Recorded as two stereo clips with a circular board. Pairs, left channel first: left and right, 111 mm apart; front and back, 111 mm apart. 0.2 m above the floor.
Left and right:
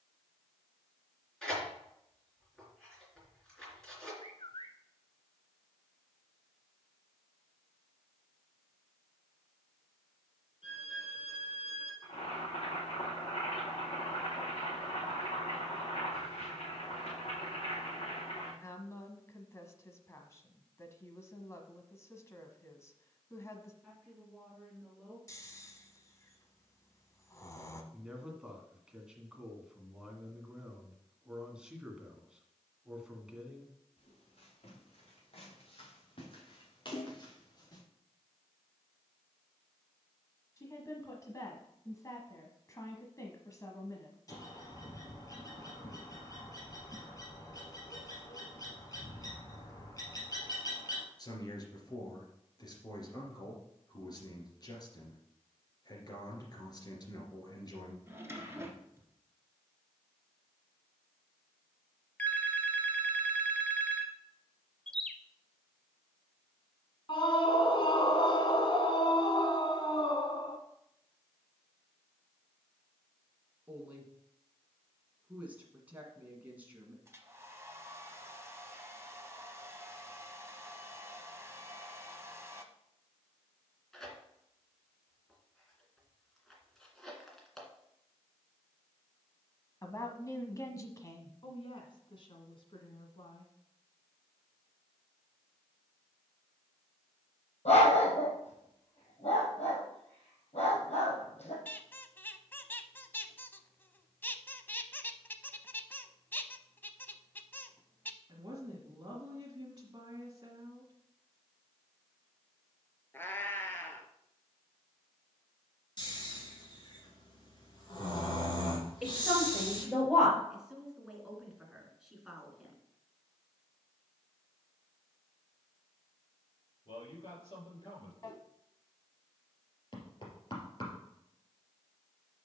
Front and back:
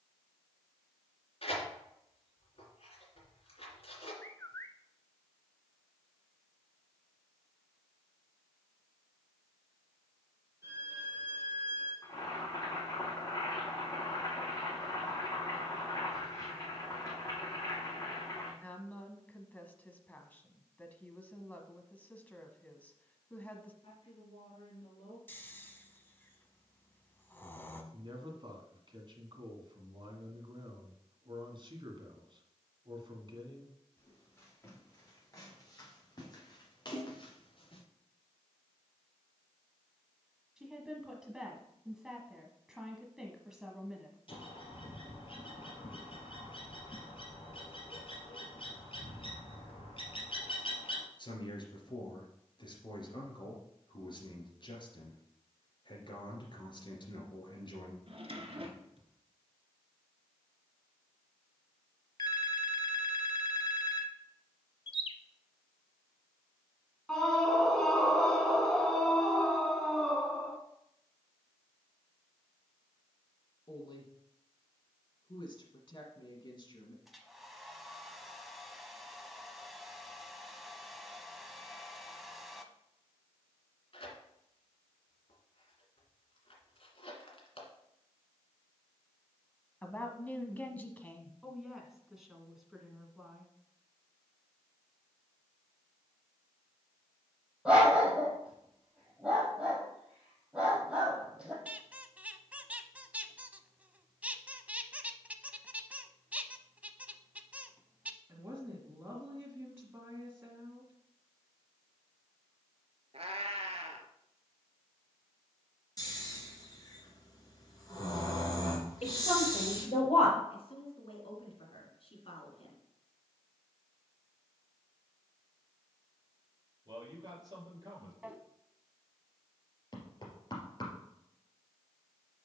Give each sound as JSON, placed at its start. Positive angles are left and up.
{"t": 1.4, "sound": "tearing paper", "azimuth_deg": 10, "distance_m": 3.5}
{"t": 4.2, "sound": "a bird", "azimuth_deg": 60, "distance_m": 0.7}
{"t": 10.6, "sound": "a violin", "azimuth_deg": 115, "distance_m": 2.5}
{"t": 12.0, "sound": "boiling", "azimuth_deg": 60, "distance_m": 4.5}
{"t": 18.6, "sound": "a woman speaking", "azimuth_deg": 60, "distance_m": 1.2}
{"t": 23.8, "sound": "a woman speaking", "azimuth_deg": 0, "distance_m": 2.5}
{"t": 25.3, "sound": "snoring", "azimuth_deg": 60, "distance_m": 1.0}
{"t": 27.9, "sound": "a man speaking", "azimuth_deg": -170, "distance_m": 1.9}
{"t": 34.0, "sound": "footsteps", "azimuth_deg": 65, "distance_m": 4.5}
{"t": 36.9, "sound": "a snare drum", "azimuth_deg": 45, "distance_m": 3.5}
{"t": 40.6, "sound": "a woman speaking", "azimuth_deg": 100, "distance_m": 1.1}
{"t": 44.3, "sound": "a bird", "azimuth_deg": 35, "distance_m": 2.5}
{"t": 51.2, "sound": "a man speaking", "azimuth_deg": 40, "distance_m": 3.0}
{"t": 58.1, "sound": "a drawer", "azimuth_deg": -155, "distance_m": 1.7}
{"t": 62.2, "sound": "a phone ringing", "azimuth_deg": 25, "distance_m": 0.9}
{"t": 64.9, "sound": "a bird", "azimuth_deg": 10, "distance_m": 0.6}
{"t": 67.1, "sound": "a scream", "azimuth_deg": 85, "distance_m": 1.7}
{"t": 73.7, "sound": "a woman speaking", "azimuth_deg": -20, "distance_m": 1.5}
{"t": 77.0, "sound": "a hair dryer", "azimuth_deg": -95, "distance_m": 1.0}
{"t": 83.9, "sound": "tearing paper", "azimuth_deg": 5, "distance_m": 1.9}
{"t": 89.8, "sound": "a woman speaking", "azimuth_deg": 65, "distance_m": 1.1}
{"t": 91.4, "sound": "a woman speaking", "azimuth_deg": 95, "distance_m": 1.8}
{"t": 97.7, "sound": "a dog barking", "azimuth_deg": 100, "distance_m": 3.5}
{"t": 101.7, "sound": "a squeak", "azimuth_deg": 125, "distance_m": 0.6}
{"t": 108.3, "sound": "a woman speaking", "azimuth_deg": -120, "distance_m": 1.9}
{"t": 113.1, "sound": "a cat meowing", "azimuth_deg": 160, "distance_m": 1.0}
{"t": 116.0, "sound": "snoring", "azimuth_deg": 50, "distance_m": 3.0}
{"t": 119.0, "sound": "a woman speaking", "azimuth_deg": 0, "distance_m": 4.0}
{"t": 120.5, "sound": "a woman speaking", "azimuth_deg": -5, "distance_m": 2.5}
{"t": 126.8, "sound": "a man speaking", "azimuth_deg": 125, "distance_m": 3.5}
{"t": 128.2, "sound": "a drawer", "azimuth_deg": 110, "distance_m": 1.0}
{"t": 129.9, "sound": "knocking", "azimuth_deg": 50, "distance_m": 3.0}